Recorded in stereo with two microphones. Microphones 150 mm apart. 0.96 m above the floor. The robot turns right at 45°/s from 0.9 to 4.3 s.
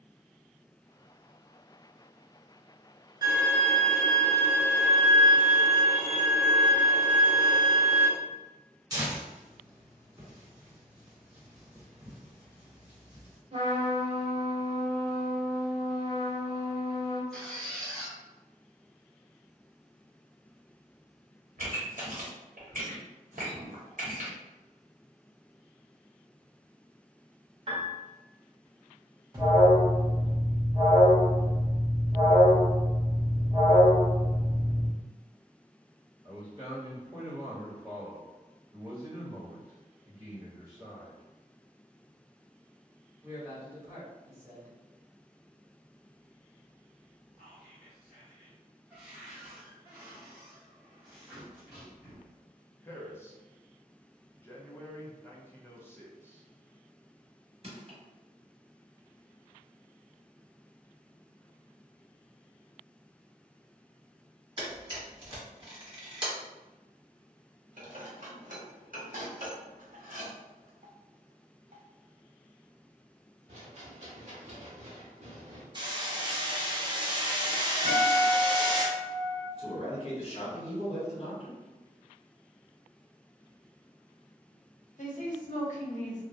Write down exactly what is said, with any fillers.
Was in a moment to gain at her side. "We are about to depart," he said. Paris, January nineteen oh six. To eradicate the shopping evil, that's the doctor? They say smoking leads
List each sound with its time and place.
3.2 s a violin: 25° right, 1.2 m; by 8.1 s 25° left, 1.2 m
8.9 s tearing paper: 25° right (ahead or behind), 1.4 m
13.5 s a trumpet: 45° right (ahead or behind), 0.6 m
17.3 s a squeak: 5° left (ahead or behind), 0.6 m
21.6 s a pop: 60° right (ahead or behind), 0.8 m
27.7 s a piano: 40° right (ahead or behind), 0.7 m
29.3 s an alarm: 25° right (ahead or behind), 1.0 m
36.2 s a man speaking: 35° right (ahead or behind), 1.0 m
43.2 s a man speaking: 20° right (ahead or behind), 1.3 m
47.4 s whispering: 60° left (ahead or behind), 0.9 m
48.9 s a cupboard door: 10° right (ahead or behind), 1.1 m
52.8 s a man speaking: 15° left (ahead or behind), 0.5 m
57.6 s crushing: 40° right (ahead or behind), 1.1 m
64.6 s a camera shutter: 35° right (ahead or behind), 1.2 m
67.8 s dishes clattering: 65° right (ahead or behind), 0.8 m
73.5 s a rattle: 50° right (ahead or behind), 0.7 m
75.8 s hammering: 30° right (ahead or behind), 0.6 m
77.8 s a guitar: 45° right (ahead or behind), 0.8 m
79.6 s a man speaking: 40° left (ahead or behind), 1.3 m
85.0 s a woman speaking: 55° left (ahead or behind), 0.7 m